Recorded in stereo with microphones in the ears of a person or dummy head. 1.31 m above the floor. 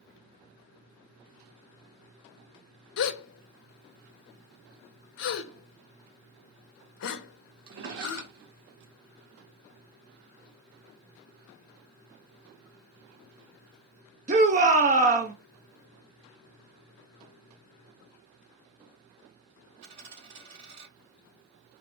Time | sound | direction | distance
3.0 | a gasp | 70° left (ahead or behind) | 1.0 m
7.7 | a drawer | 55° right (ahead or behind) | 0.7 m
14.3 | a shout | 30° right (ahead or behind) | 0.6 m
19.8 | a dropped coin | 55° right (ahead or behind) | 2.5 m